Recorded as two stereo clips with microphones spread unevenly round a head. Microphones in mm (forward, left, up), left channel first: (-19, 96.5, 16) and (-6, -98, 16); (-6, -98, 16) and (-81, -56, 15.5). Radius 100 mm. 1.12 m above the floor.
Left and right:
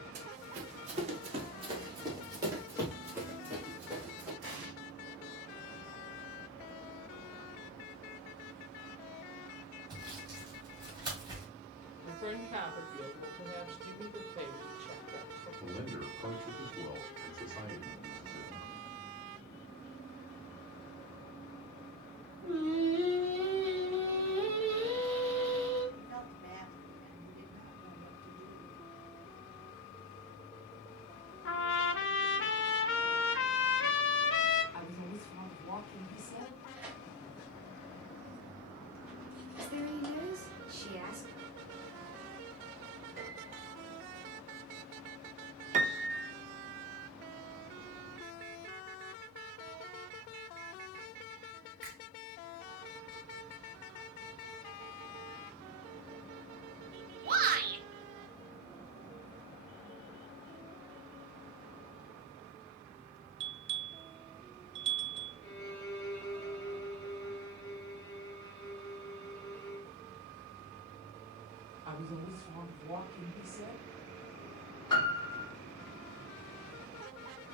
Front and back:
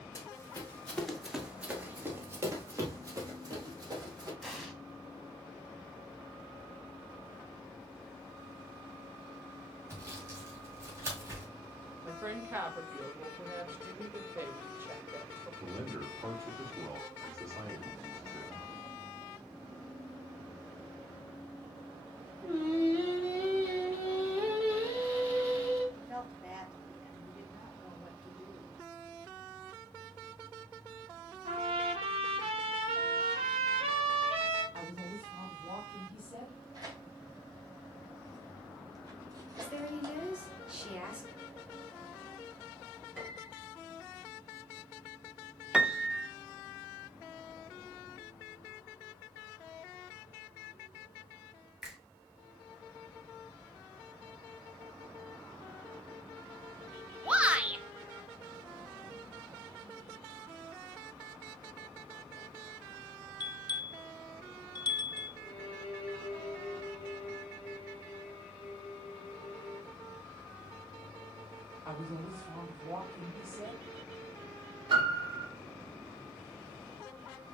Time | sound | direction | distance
0.1 | running footsteps | 50° right | 1.3 m
4.4 | an explosion | 125° right | 2 m
9.9 | sawing | 155° right | 2.5 m
12.0 | a woman speaking | 145° right | 1.3 m
15.6 | a man speaking | 155° right | 3 m
22.4 | singing | 145° right | 3 m
25.9 | a woman speaking | 130° right | 3 m
31.4 | a trumpet | 120° left | 0.6 m
34.7 | a woman speaking | 95° left | 1.8 m
36.8 | tearing paper | 165° right | 1.8 m
39.6 | a woman speaking | 130° right | 1.9 m
43.2 | a piano | 140° right | 3.5 m
45.7 | a piano | 130° right | 0.8 m
51.8 | a finger snap | 130° right | 3 m
57.2 | a shout | 130° right | 0.9 m
63.4 | a bell | 65° right | 0.8 m
65.4 | a violin | 60° left | 1.1 m
71.8 | a woman speaking | 145° right | 2 m
74.9 | a piano | 160° left | 1.7 m